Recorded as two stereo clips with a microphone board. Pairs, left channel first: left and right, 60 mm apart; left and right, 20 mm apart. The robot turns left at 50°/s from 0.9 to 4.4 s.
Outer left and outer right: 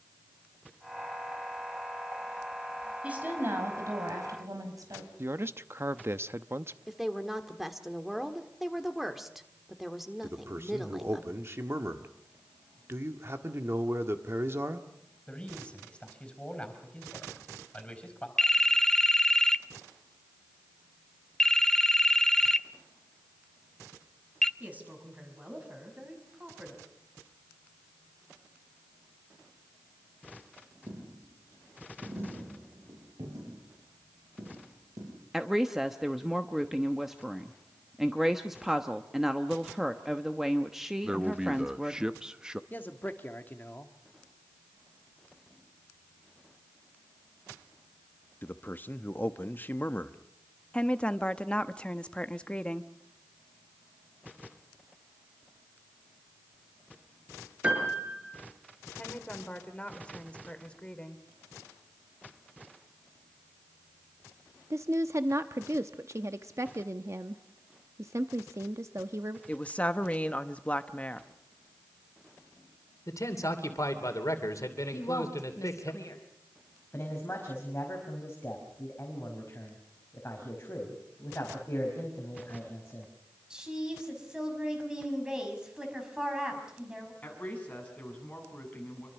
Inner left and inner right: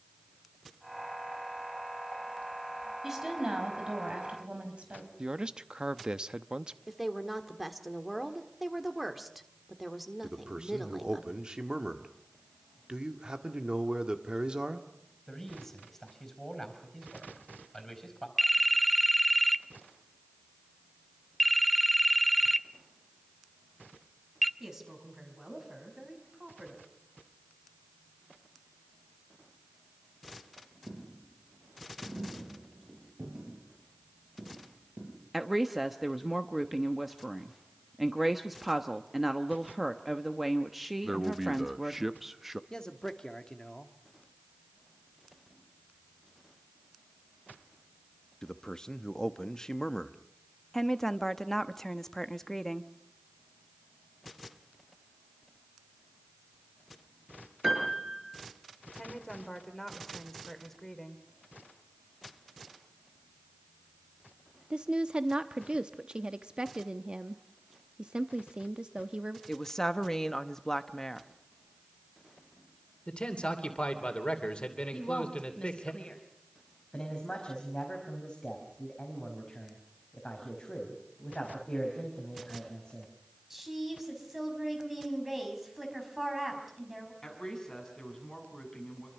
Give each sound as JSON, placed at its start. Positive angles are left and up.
{"t": 3.0, "sound": "a woman speaking", "azimuth_deg": -25, "distance_m": 4.0}
{"t": 5.2, "sound": "a man speaking", "side_deg": -45, "distance_m": 0.7}
{"t": 6.9, "sound": "a woman speaking", "side_deg": -5, "distance_m": 1.6}
{"t": 10.2, "sound": "a man speaking", "side_deg": -45, "distance_m": 1.5}
{"t": 15.3, "sound": "a man speaking", "side_deg": 15, "distance_m": 4.0}
{"t": 18.4, "sound": "a phone ringing", "side_deg": 10, "distance_m": 0.5}
{"t": 24.6, "sound": "a woman speaking", "side_deg": -30, "distance_m": 5.0}
{"t": 30.9, "sound": "a dropped coin", "side_deg": -85, "distance_m": 7.0}
{"t": 35.3, "sound": "a woman speaking", "side_deg": -5, "distance_m": 0.9}
{"t": 41.0, "sound": "a man speaking", "side_deg": -10, "distance_m": 0.8}
{"t": 42.7, "sound": "a man speaking", "side_deg": 35, "distance_m": 1.7}
{"t": 48.4, "sound": "a man speaking", "side_deg": 35, "distance_m": 0.9}
{"t": 50.7, "sound": "a woman speaking", "side_deg": 20, "distance_m": 0.8}
{"t": 57.6, "sound": "a piano", "side_deg": -20, "distance_m": 5.5}
{"t": 59.0, "sound": "a woman speaking", "side_deg": 20, "distance_m": 3.0}
{"t": 64.7, "sound": "a woman speaking", "side_deg": -55, "distance_m": 0.8}
{"t": 69.5, "sound": "a woman speaking", "side_deg": 25, "distance_m": 1.0}
{"t": 73.1, "sound": "a man speaking", "side_deg": 65, "distance_m": 2.5}
{"t": 74.9, "sound": "a woman speaking", "side_deg": 60, "distance_m": 4.0}
{"t": 76.9, "sound": "a man speaking", "side_deg": 40, "distance_m": 4.5}
{"t": 83.5, "sound": "a woman speaking", "side_deg": -10, "distance_m": 6.0}
{"t": 87.2, "sound": "a woman speaking", "side_deg": 25, "distance_m": 7.5}